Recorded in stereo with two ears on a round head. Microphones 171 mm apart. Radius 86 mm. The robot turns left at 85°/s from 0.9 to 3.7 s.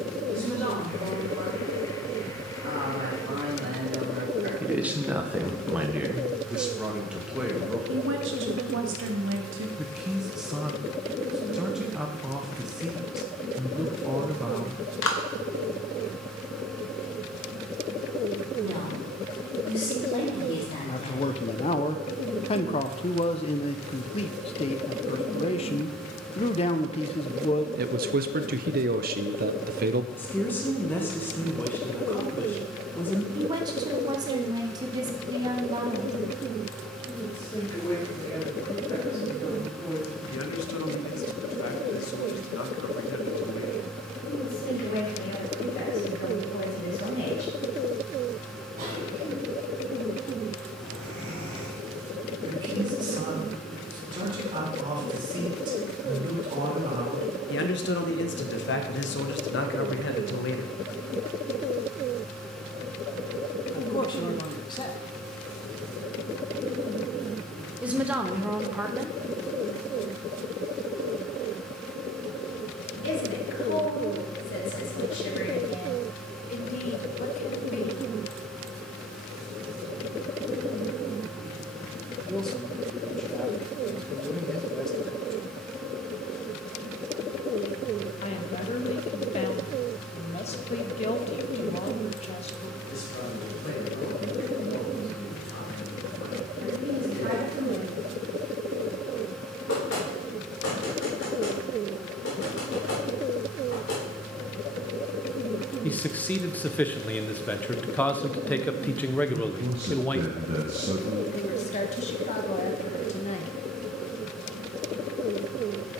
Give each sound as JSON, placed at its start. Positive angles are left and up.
{"t": 0.3, "sound": "a woman speaking", "azimuth_deg": 5, "distance_m": 4.5}
{"t": 2.6, "sound": "a man speaking", "azimuth_deg": -10, "distance_m": 3.0}
{"t": 4.6, "sound": "a man speaking", "side_deg": -10, "distance_m": 0.9}
{"t": 6.5, "sound": "a man speaking", "side_deg": -5, "distance_m": 1.5}
{"t": 7.9, "sound": "a woman speaking", "side_deg": -70, "distance_m": 1.4}
{"t": 9.8, "sound": "a man speaking", "side_deg": -5, "distance_m": 0.6}
{"t": 15.0, "sound": "a clap", "side_deg": 80, "distance_m": 1.0}
{"t": 18.6, "sound": "a woman speaking", "side_deg": 30, "distance_m": 3.0}
{"t": 20.9, "sound": "a man speaking", "side_deg": 30, "distance_m": 0.6}
{"t": 27.8, "sound": "a man speaking", "side_deg": -50, "distance_m": 0.5}
{"t": 30.2, "sound": "a woman speaking", "side_deg": 10, "distance_m": 1.0}
{"t": 33.4, "sound": "a woman speaking", "side_deg": -20, "distance_m": 0.7}
{"t": 37.1, "sound": "a woman speaking", "side_deg": 20, "distance_m": 2.5}
{"t": 40.3, "sound": "a man speaking", "side_deg": 80, "distance_m": 1.1}
{"t": 44.3, "sound": "a woman speaking", "side_deg": 75, "distance_m": 3.0}
{"t": 48.8, "sound": "a cough", "side_deg": -45, "distance_m": 2.5}
{"t": 52.5, "sound": "a man speaking", "side_deg": -25, "distance_m": 3.5}
{"t": 57.5, "sound": "a man speaking", "side_deg": 60, "distance_m": 1.0}
{"t": 63.7, "sound": "a man speaking", "side_deg": 25, "distance_m": 0.9}
{"t": 67.8, "sound": "a woman speaking", "side_deg": -5, "distance_m": 1.0}
{"t": 73.0, "sound": "a woman speaking", "side_deg": 60, "distance_m": 2.0}
{"t": 76.5, "sound": "a woman speaking", "side_deg": 40, "distance_m": 0.8}
{"t": 82.3, "sound": "a man speaking", "side_deg": 5, "distance_m": 0.9}
{"t": 88.2, "sound": "a woman speaking", "side_deg": 35, "distance_m": 1.0}
{"t": 92.9, "sound": "a man speaking", "side_deg": 60, "distance_m": 4.5}
{"t": 96.6, "sound": "a woman speaking", "side_deg": -50, "distance_m": 2.0}
{"t": 99.7, "sound": "knocking", "side_deg": 65, "distance_m": 3.5}
{"t": 105.8, "sound": "a man speaking", "side_deg": 10, "distance_m": 0.5}
{"t": 109.3, "sound": "a man speaking", "side_deg": -30, "distance_m": 0.8}
{"t": 111.3, "sound": "a woman speaking", "side_deg": 40, "distance_m": 0.7}